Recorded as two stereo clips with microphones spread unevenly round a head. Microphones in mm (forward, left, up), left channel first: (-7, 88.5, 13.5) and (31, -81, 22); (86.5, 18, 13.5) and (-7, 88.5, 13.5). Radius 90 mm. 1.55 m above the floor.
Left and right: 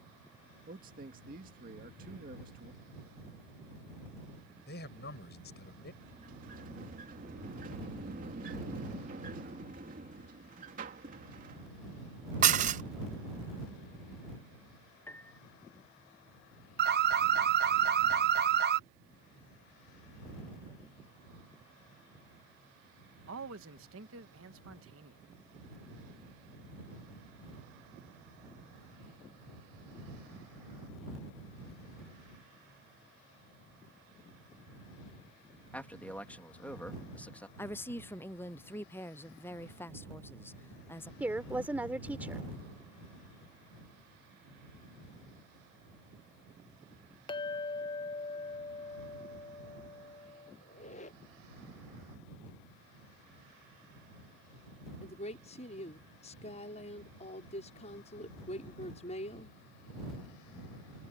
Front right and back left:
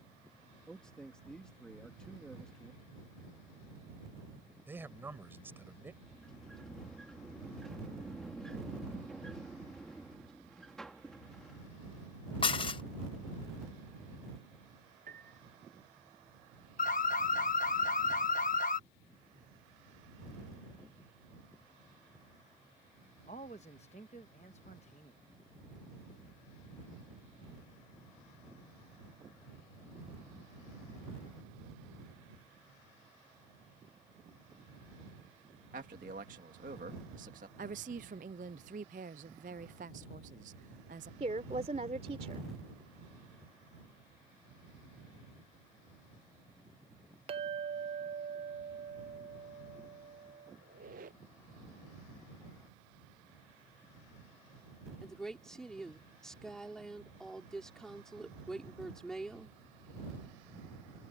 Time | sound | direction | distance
0.7 | a man speaking | 120° right | ?
4.7 | a man speaking | 70° left | ?
6.0 | a sliding door | 125° right | ?
12.4 | dishes clattering | 65° right | ?
15.1 | a piano | 175° right | ?
16.8 | an alarm | 45° right | ?
23.3 | a man speaking | 95° right | ?
35.7 | a man speaking | 175° right | ?
37.6 | a woman speaking | straight behind | ?
41.2 | a woman speaking | 160° right | ?
47.3 | a clink | 165° left | ?
50.6 | a squeak | 155° left | ?
55.0 | a woman speaking | 50° left | ?